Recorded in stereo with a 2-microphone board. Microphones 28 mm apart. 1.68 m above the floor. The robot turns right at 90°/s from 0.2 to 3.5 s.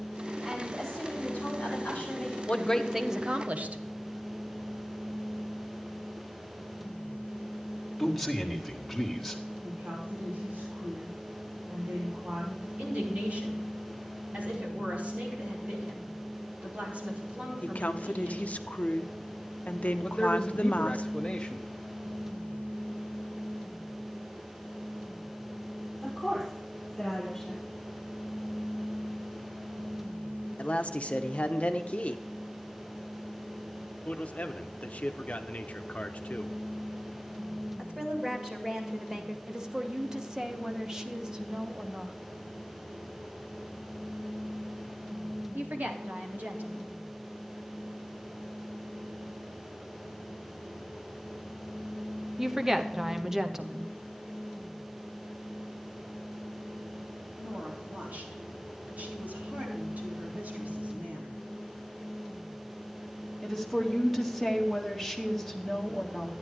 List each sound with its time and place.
0.5 s a woman speaking: 15° right, 5.5 m; by 2.4 s 160° left, 5.5 m
2.5 s a woman speaking: 140° left, 1.0 m; by 3.8 s 130° right, 1.0 m
8.0 s a man speaking: centre (ahead or behind), 1.6 m
9.6 s a woman speaking: 85° right, 3.5 m
12.6 s a woman speaking: 55° right (ahead or behind), 4.5 m
17.6 s a woman speaking: 50° left (ahead or behind), 0.7 m
20.0 s a man speaking: 25° left (ahead or behind), 0.7 m
26.0 s a woman speaking: 10° left (ahead or behind), 6 m
30.6 s a man speaking: 45° left (ahead or behind), 0.9 m
34.0 s a man speaking: 55° left (ahead or behind), 0.8 m
37.8 s a woman speaking: 30° right (ahead or behind), 2 m
39.5 s a woman speaking: 20° right (ahead or behind), 1.0 m
45.5 s a woman speaking: 75° right (ahead or behind), 1.8 m
52.4 s a woman speaking: 10° right (ahead or behind), 0.8 m
57.4 s a woman speaking: 70° right (ahead or behind), 4 m
63.4 s a woman speaking: centre (ahead or behind), 2 m